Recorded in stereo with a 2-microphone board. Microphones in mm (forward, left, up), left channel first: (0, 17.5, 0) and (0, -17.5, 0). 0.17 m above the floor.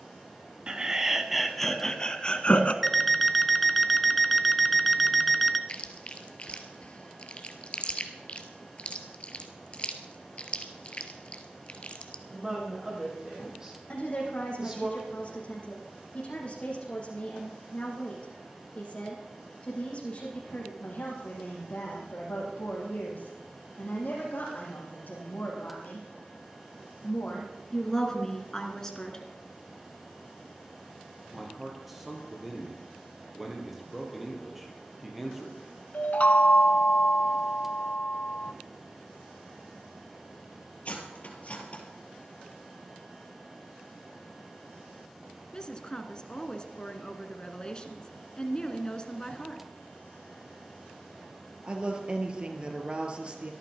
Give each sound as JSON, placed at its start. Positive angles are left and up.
{"t": 0.7, "sound": "laughter", "side_deg": -25, "distance_m": 1.3}
{"t": 2.8, "sound": "an alarm clock", "side_deg": 5, "distance_m": 0.9}
{"t": 5.7, "sound": "chewing", "side_deg": 35, "distance_m": 1.6}
{"t": 12.3, "sound": "a woman speaking", "side_deg": -20, "distance_m": 7.5}
{"t": 13.9, "sound": "a woman speaking", "side_deg": 35, "distance_m": 8.5}
{"t": 20.8, "sound": "a woman speaking", "side_deg": 60, "distance_m": 6.5}
{"t": 27.7, "sound": "a woman speaking", "side_deg": 15, "distance_m": 2.5}
{"t": 31.3, "sound": "a man speaking", "side_deg": -5, "distance_m": 4.0}
{"t": 35.9, "sound": "a chime", "side_deg": 50, "distance_m": 0.6}
{"t": 40.9, "sound": "cutlery clinking", "side_deg": 40, "distance_m": 2.5}
{"t": 45.5, "sound": "a woman speaking", "side_deg": 25, "distance_m": 2.0}
{"t": 51.6, "sound": "a woman speaking", "side_deg": -30, "distance_m": 3.0}